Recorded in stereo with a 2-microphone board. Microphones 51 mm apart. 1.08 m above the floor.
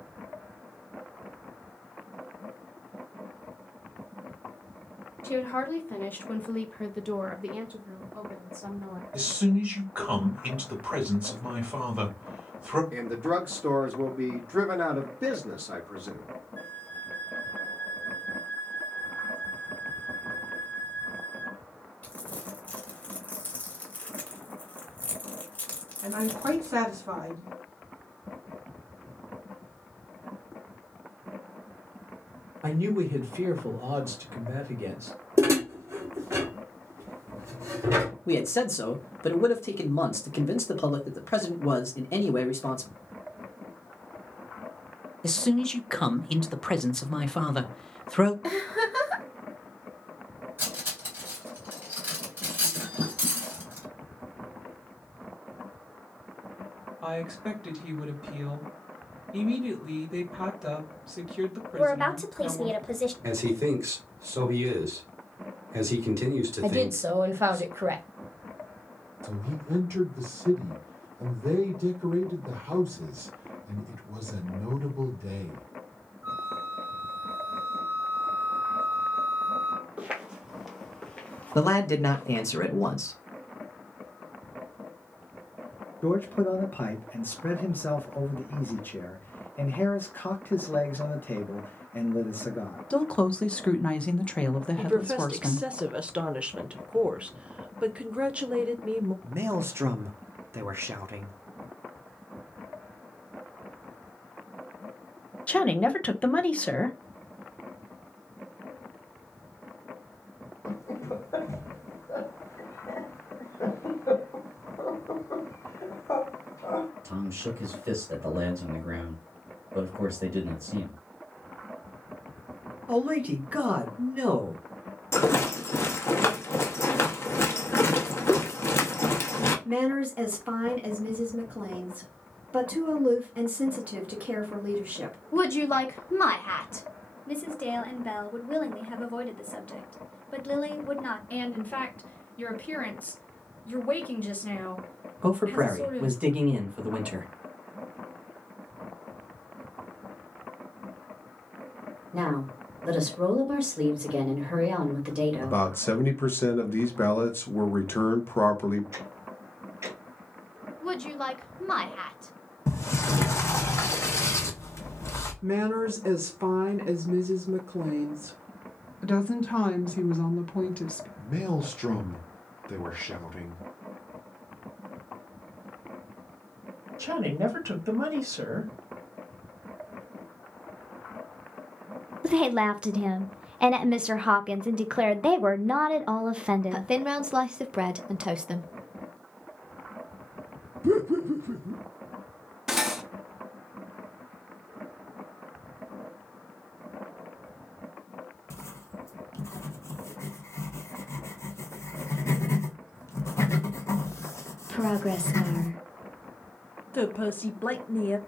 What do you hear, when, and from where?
5.2 s a woman speaking: 55° left (ahead or behind), 1.5 m; by 9.0 s 65° right (ahead or behind), 1.4 m
9.1 s a man speaking: 30° right (ahead or behind), 2 m
12.9 s a man speaking: 35° right (ahead or behind), 1.5 m
16.6 s a flute: 40° left (ahead or behind), 0.6 m
22.0 s crumpling: 30° left (ahead or behind), 1.4 m
26.0 s a woman speaking: 75° right (ahead or behind), 2 m
32.6 s a man speaking: 60° right (ahead or behind), 1.6 m
35.4 s dishes clattering: 60° right (ahead or behind), 1.6 m
38.3 s a man speaking: 55° left (ahead or behind), 1.1 m
45.2 s a man speaking: 10° left (ahead or behind), 0.5 m
48.4 s a giggle: centre (ahead or behind), 1.2 m
50.6 s cutlery clinking: 40° right (ahead or behind), 2.0 m
57.0 s a woman speaking: 10° right (ahead or behind), 1.7 m
61.8 s a woman speaking: 5° left (ahead or behind), 0.9 m
63.2 s a man speaking: 65° right (ahead or behind), 1.8 m
66.6 s a woman speaking: 55° right (ahead or behind), 0.8 m
69.2 s a man speaking: 60° right (ahead or behind), 1.8 m
76.2 s a flute: 55° right (ahead or behind), 2.0 m
80.0 s footsteps: 25° right (ahead or behind), 1.3 m; by 82.5 s 50° left (ahead or behind), 1.7 m
81.5 s a man speaking: 70° left (ahead or behind), 0.9 m
86.0 s a man speaking: 40° left (ahead or behind), 0.8 m
92.9 s a woman speaking: 25° left (ahead or behind), 0.7 m
94.8 s a woman speaking: 20° right (ahead or behind), 0.7 m
99.2 s a man speaking: 55° right (ahead or behind), 0.7 m
105.5 s a woman speaking: 25° left (ahead or behind), 0.6 m
110.7 s laughter: 70° left (ahead or behind), 1.1 m
117.0 s a man speaking: 60° right (ahead or behind), 2.0 m
122.9 s a man speaking: 25° right (ahead or behind), 1.1 m
125.1 s a rattle: 55° left (ahead or behind), 0.8 m
129.7 s a woman speaking: 30° right (ahead or behind), 1.7 m
135.3 s a woman speaking: 55° left (ahead or behind), 0.9 m
137.3 s a woman speaking: 30° left (ahead or behind), 1.0 m
141.3 s a woman speaking: 30° left (ahead or behind), 1.0 m
145.2 s a man speaking: 25° right (ahead or behind), 1.2 m
152.1 s a woman speaking: 20° right (ahead or behind), 1.9 m
155.4 s a man speaking: 45° left (ahead or behind), 0.8 m
158.9 s ticking: 65° right (ahead or behind), 0.9 m
160.8 s a woman speaking: 15° left (ahead or behind), 0.7 m
162.7 s a sliding door: 60° left (ahead or behind), 0.9 m
165.4 s a woman speaking: 55° right (ahead or behind), 0.7 m
169.0 s a woman speaking: 25° left (ahead or behind), 0.8 m
171.2 s a man speaking: 20° left (ahead or behind), 0.8 m
177.0 s a woman speaking: 75° right (ahead or behind), 1.5 m
182.2 s a woman speaking: 20° right (ahead or behind), 0.5 m
186.7 s a woman speaking: 20° right (ahead or behind), 0.5 m
190.8 s laughter: 55° right (ahead or behind), 0.7 m
192.7 s cutlery clinking: 10° right (ahead or behind), 0.5 m
198.5 s writing: 60° left (ahead or behind), 0.7 m
204.7 s a woman speaking: 15° left (ahead or behind), 0.7 m
206.9 s a woman speaking: 35° left (ahead or behind), 0.7 m